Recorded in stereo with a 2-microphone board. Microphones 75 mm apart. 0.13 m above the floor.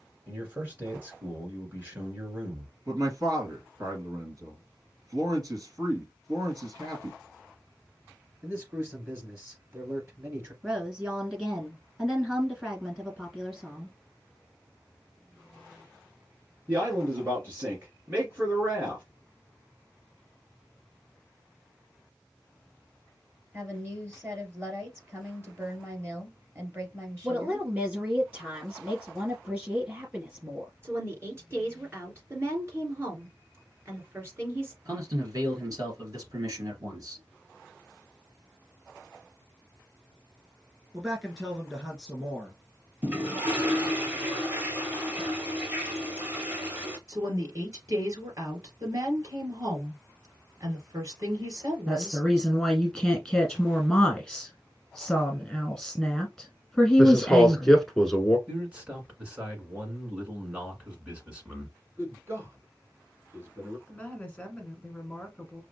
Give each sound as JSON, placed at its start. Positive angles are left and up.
{"t": 0.3, "sound": "a man speaking", "side_deg": -25, "distance_m": 1.9}
{"t": 2.9, "sound": "a man speaking", "side_deg": -45, "distance_m": 2.0}
{"t": 8.4, "sound": "a man speaking", "side_deg": -30, "distance_m": 2.5}
{"t": 10.6, "sound": "a woman speaking", "side_deg": -10, "distance_m": 1.7}
{"t": 16.7, "sound": "a man speaking", "side_deg": -25, "distance_m": 2.5}
{"t": 23.5, "sound": "a woman speaking", "side_deg": -35, "distance_m": 2.5}
{"t": 27.2, "sound": "a woman speaking", "side_deg": -25, "distance_m": 3.0}
{"t": 30.8, "sound": "a woman speaking", "side_deg": -35, "distance_m": 2.0}
{"t": 34.9, "sound": "a man speaking", "side_deg": -50, "distance_m": 2.5}
{"t": 40.9, "sound": "a man speaking", "side_deg": -10, "distance_m": 2.0}
{"t": 43.0, "sound": "a toilet flushing", "side_deg": -25, "distance_m": 1.4}
{"t": 47.1, "sound": "a woman speaking", "side_deg": -45, "distance_m": 2.5}
{"t": 51.9, "sound": "a woman speaking", "side_deg": 10, "distance_m": 1.2}
{"t": 57.0, "sound": "a man speaking", "side_deg": 5, "distance_m": 1.1}
{"t": 58.5, "sound": "a man speaking", "side_deg": -15, "distance_m": 1.7}
{"t": 62.0, "sound": "a man speaking", "side_deg": -30, "distance_m": 1.7}
{"t": 63.9, "sound": "a woman speaking", "side_deg": 20, "distance_m": 1.3}